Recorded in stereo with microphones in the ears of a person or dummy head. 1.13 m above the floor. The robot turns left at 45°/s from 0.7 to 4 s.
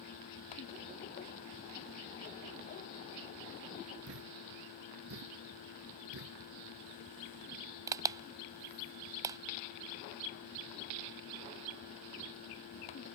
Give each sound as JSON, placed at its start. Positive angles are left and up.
{"t": 4.1, "sound": "a thud", "side_deg": -70}
{"t": 7.9, "sound": "a crack", "side_deg": -15}